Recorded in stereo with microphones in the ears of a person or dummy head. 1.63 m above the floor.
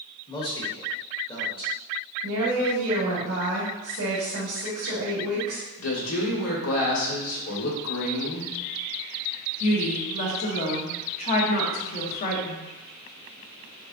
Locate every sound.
0.3 s a man speaking: 30° left (ahead or behind), 1.1 m
2.2 s a woman speaking: 80° right, 1.4 m
5.8 s a woman speaking: 85° left, 1.5 m
9.6 s a woman speaking: 45° left (ahead or behind), 0.9 m